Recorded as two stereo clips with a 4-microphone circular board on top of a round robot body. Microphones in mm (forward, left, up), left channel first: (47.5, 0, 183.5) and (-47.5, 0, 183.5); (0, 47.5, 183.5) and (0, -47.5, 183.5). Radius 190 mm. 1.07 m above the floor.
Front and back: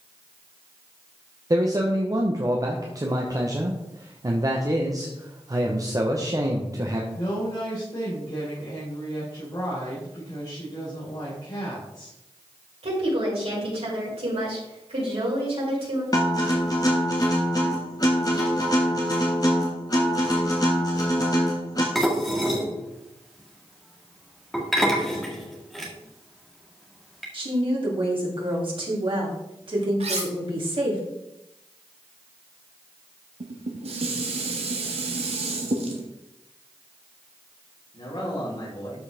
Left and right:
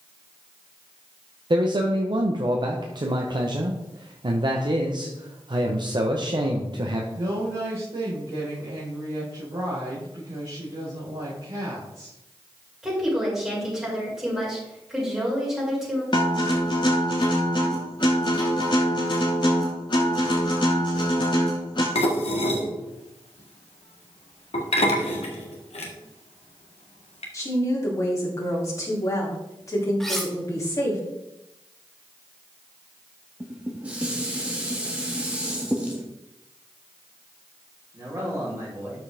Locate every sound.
1.5 s a man speaking: 130° right, 1.1 m
7.2 s a woman speaking: 50° right, 4.5 m
12.8 s a woman speaking: 175° right, 5 m
16.1 s a guitar: 50° left, 0.5 m
21.9 s dishes clattering: 90° left, 1.7 m
27.3 s a woman speaking: 150° left, 3 m
30.0 s cutlery clinking: 175° left, 0.6 m
33.4 s dishes clattering: 165° right, 1.0 m
37.9 s a man speaking: 35° right, 3.5 m